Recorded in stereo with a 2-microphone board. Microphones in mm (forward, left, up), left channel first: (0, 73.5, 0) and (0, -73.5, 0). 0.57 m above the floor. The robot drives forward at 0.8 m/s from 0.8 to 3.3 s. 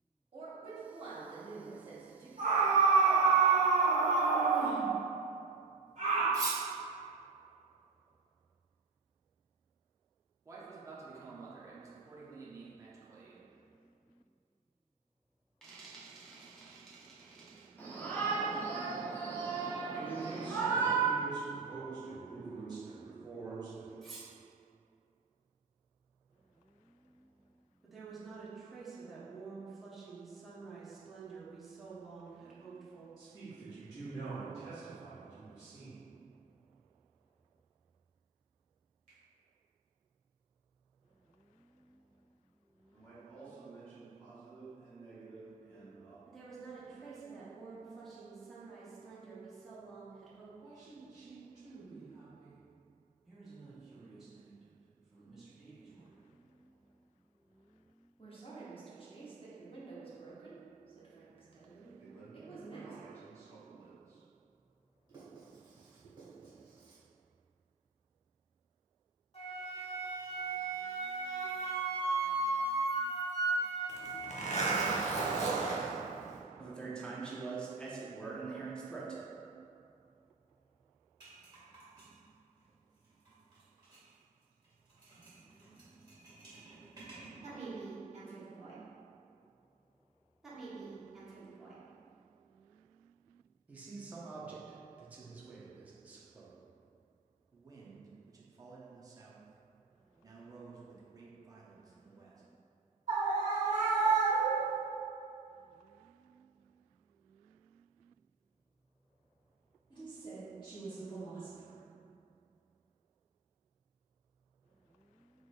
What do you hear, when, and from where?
0.3 s a woman speaking: 40° right (ahead or behind), 1.0 m; by 2.3 s 25° right (ahead or behind), 1.7 m
2.4 s a scream: 60° right (ahead or behind), 1.6 m; by 6.2 s 55° right (ahead or behind), 1.7 m
6.3 s cutlery clinking: 25° right (ahead or behind), 0.8 m
10.4 s a man speaking: 20° right (ahead or behind), 0.7 m
15.6 s frying: 5° left (ahead or behind), 0.9 m
17.8 s a shout: 15° left (ahead or behind), 0.9 m
19.9 s a man speaking: 30° right (ahead or behind), 1.4 m
24.0 s cutlery clinking: centre (ahead or behind), 1.1 m
27.8 s a woman speaking: centre (ahead or behind), 0.7 m
33.2 s a man speaking: 25° left (ahead or behind), 1.1 m
39.1 s a finger snap: 75° right (ahead or behind), 1.8 m
42.9 s a man speaking: 10° left (ahead or behind), 1.4 m
46.3 s a woman speaking: centre (ahead or behind), 0.6 m
50.6 s a woman speaking: 35° right (ahead or behind), 1.9 m
53.2 s a man speaking: 5° right (ahead or behind), 1.5 m
58.2 s a woman speaking: 40° left (ahead or behind), 0.9 m
62.0 s a man speaking: 20° right (ahead or behind), 1.6 m
65.1 s writing: 30° right (ahead or behind), 1.7 m
69.3 s a flute: 45° left (ahead or behind), 0.9 m
73.9 s a zipper: 50° left (ahead or behind), 0.6 m
76.6 s a man speaking: 5° left (ahead or behind), 0.6 m
81.2 s a rattle: 30° right (ahead or behind), 1.8 m
87.4 s a woman speaking: 45° right (ahead or behind), 1.3 m
90.4 s a woman speaking: 5° right (ahead or behind), 0.9 m
93.7 s a man speaking: 10° right (ahead or behind), 0.6 m
97.5 s a man speaking: 25° right (ahead or behind), 0.6 m
103.1 s a scream: 55° right (ahead or behind), 1.9 m
109.9 s a woman speaking: 35° left (ahead or behind), 0.8 m